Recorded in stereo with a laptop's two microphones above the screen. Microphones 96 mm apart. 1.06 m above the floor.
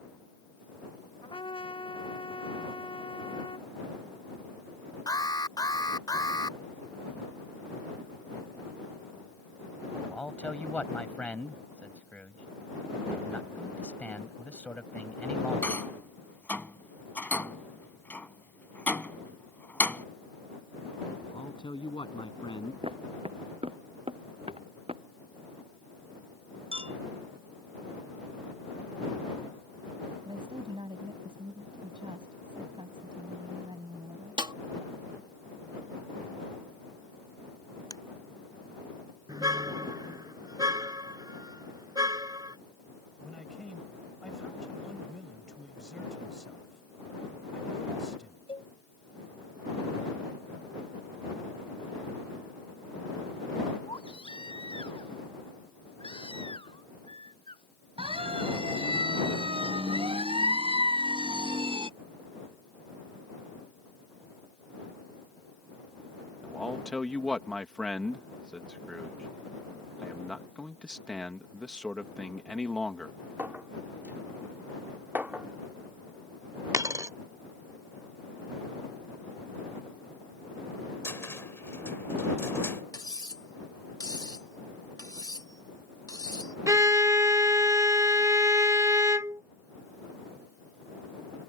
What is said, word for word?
I'll tell you what, my friend, said Scrooge. I'm not going to stand for this sort of thing any longer. I'll tell you what, my friend. They say do not admit this movement to be just, said Constantine, writing in the letter. When I came, I found him unwilling to exert himself. I pressed him. I'll tell you what, my friend, said Scrooge. I am not going to stand this sort of thing any longer.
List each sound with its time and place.
1.2 s a trumpet: 60° left (ahead or behind)
5.1 s an alarm: 40° left (ahead or behind)
10.0 s a man speaking: 15° left (ahead or behind)
15.6 s a rattle: 20° left (ahead or behind)
21.2 s a man speaking: 60° left (ahead or behind)
22.8 s footsteps: 80° right
26.7 s a clink: 80° right
30.2 s a woman speaking: 60° right (ahead or behind)
34.4 s a snare drum: 55° right (ahead or behind)
37.9 s a finger snap: 40° left (ahead or behind)
39.3 s a car horn: 45° right (ahead or behind)
43.2 s a man speaking: 5° left (ahead or behind)
48.5 s a cowbell: 75° left (ahead or behind)
53.9 s a baby crying: 65° left (ahead or behind)
58.0 s a siren: 85° right; by 61.9 s 65° right (ahead or behind)
66.4 s a man speaking: 10° left (ahead or behind)
73.4 s a clink: 20° right (ahead or behind)
76.7 s a dropped coin: 35° right (ahead or behind)
81.0 s a cupboard door: 30° left (ahead or behind)
82.9 s cutlery clinking: 45° left (ahead or behind)
86.7 s a violin: 35° right (ahead or behind)